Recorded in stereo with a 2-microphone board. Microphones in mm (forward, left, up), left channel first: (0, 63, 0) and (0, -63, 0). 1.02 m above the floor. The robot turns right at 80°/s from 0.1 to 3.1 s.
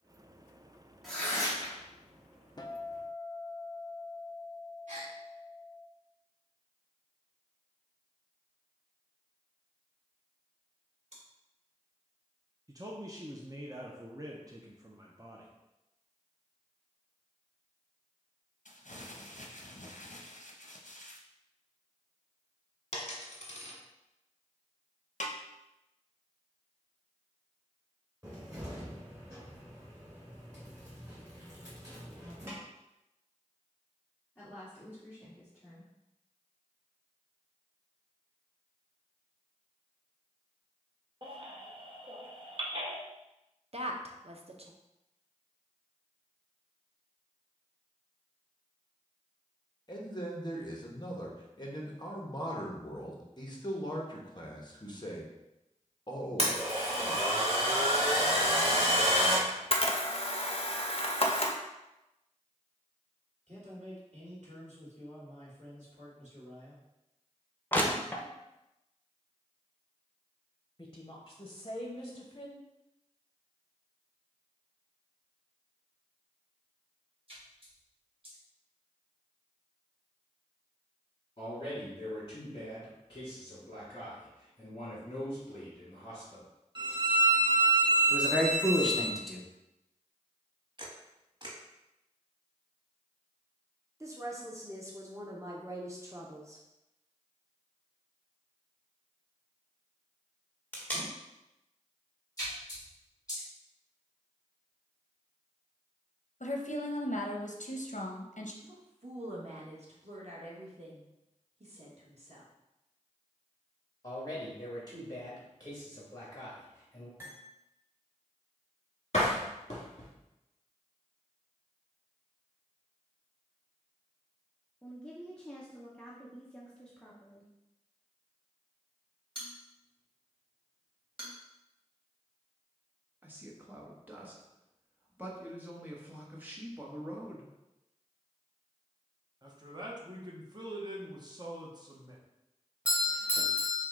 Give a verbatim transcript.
She told me she was made out of a rib taken from my body. At last, it was Grushenka's turn. That was the check. And then there is another, and in our modern world, a still larger class who say, oh. Can't I make any terms with you on my friend's part, Mister Raya? Pretty much the same, Mister Flynn. Already there were two bad cases of black eye and one of nosebleed in the hospital. It was a very foolish thing to do. This restlessness was one of my greatest troubles. But her feeling on the matter was too strong, and she... What a fool a man is to blurt out everything, he said to himself. Already there were two bad cases of black eye, and... Only give me a chance to look after these youngsters properly. I see a cloud of dust, but it is only a flock of sheep on the road. After that, we can fill it in with solid cement.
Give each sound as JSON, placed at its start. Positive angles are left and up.
{"t": 1.0, "sound": "tearing paper", "azimuth_deg": 0, "distance_m": 1.3}
{"t": 2.6, "sound": "a guitar", "azimuth_deg": 80, "distance_m": 0.5}
{"t": 4.9, "sound": "a gasp", "side_deg": -75, "distance_m": 1.6}
{"t": 11.1, "sound": "chewing", "side_deg": -65, "distance_m": 2.0}
{"t": 12.7, "sound": "a man speaking", "side_deg": -30, "distance_m": 0.6}
{"t": 18.6, "sound": "crumpling", "side_deg": 85, "distance_m": 0.6}
{"t": 22.9, "sound": "a dropped coin", "side_deg": 60, "distance_m": 1.1}
{"t": 25.2, "sound": "a snare drum", "side_deg": 75, "distance_m": 0.6}
{"t": 28.2, "sound": "a cupboard door", "side_deg": -25, "distance_m": 1.7}
{"t": 32.5, "sound": "a snare drum", "side_deg": -15, "distance_m": 1.5}
{"t": 34.4, "sound": "a woman speaking", "side_deg": 10, "distance_m": 1.7}
{"t": 41.2, "sound": "a baby crying", "side_deg": -40, "distance_m": 1.0}
{"t": 43.7, "sound": "a woman speaking", "side_deg": -55, "distance_m": 0.6}
{"t": 49.9, "sound": "a man speaking", "side_deg": 35, "distance_m": 1.0}
{"t": 56.4, "sound": "a blender", "side_deg": -55, "distance_m": 1.2}
{"t": 59.5, "sound": "a camera shutter", "side_deg": 50, "distance_m": 0.6}
{"t": 63.5, "sound": "a man speaking", "side_deg": -65, "distance_m": 2.5}
{"t": 67.7, "sound": "crushing", "side_deg": 15, "distance_m": 0.6}
{"t": 70.8, "sound": "a woman speaking", "side_deg": 35, "distance_m": 0.7}
{"t": 77.3, "sound": "a splash", "side_deg": -45, "distance_m": 1.4}
{"t": 81.4, "sound": "a man speaking", "side_deg": 45, "distance_m": 2.5}
{"t": 86.8, "sound": "a violin", "side_deg": -40, "distance_m": 0.9}
{"t": 88.1, "sound": "a man speaking", "side_deg": 0, "distance_m": 0.8}
{"t": 90.8, "sound": "a camera shutter", "side_deg": -35, "distance_m": 1.1}
{"t": 94.0, "sound": "a woman speaking", "side_deg": -25, "distance_m": 0.7}
{"t": 100.7, "sound": "tape being pulled", "side_deg": 15, "distance_m": 1.2}
{"t": 102.4, "sound": "a splash", "side_deg": 30, "distance_m": 2.5}
{"t": 106.4, "sound": "a woman speaking", "side_deg": 80, "distance_m": 0.6}
{"t": 108.6, "sound": "a woman speaking", "side_deg": -55, "distance_m": 1.3}
{"t": 114.0, "sound": "a man speaking", "side_deg": 30, "distance_m": 2.0}
{"t": 117.2, "sound": "cutlery clinking", "side_deg": -15, "distance_m": 1.6}
{"t": 119.1, "sound": "a door slam", "side_deg": 60, "distance_m": 1.6}
{"t": 124.8, "sound": "a woman speaking", "side_deg": 5, "distance_m": 0.6}
{"t": 129.3, "sound": "a bell", "side_deg": -40, "distance_m": 2.0}
{"t": 133.2, "sound": "a man speaking", "side_deg": -15, "distance_m": 1.0}
{"t": 139.4, "sound": "a man speaking", "side_deg": -35, "distance_m": 0.9}
{"t": 142.8, "sound": "a doorbell", "side_deg": -10, "distance_m": 1.3}